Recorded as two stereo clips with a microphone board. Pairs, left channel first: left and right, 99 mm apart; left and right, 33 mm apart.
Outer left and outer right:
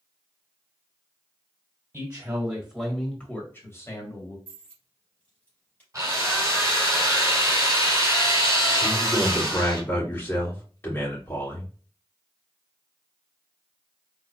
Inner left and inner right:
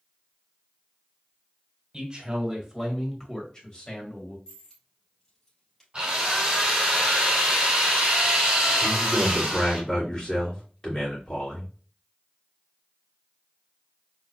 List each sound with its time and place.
1.9 s a man speaking: 25° right (ahead or behind), 1.9 m; by 4.4 s 40° left (ahead or behind), 2.0 m
4.5 s a dropped coin: 15° left (ahead or behind), 3.5 m
5.9 s a drill: 30° right (ahead or behind), 3.5 m
8.8 s a man speaking: 20° left (ahead or behind), 3.5 m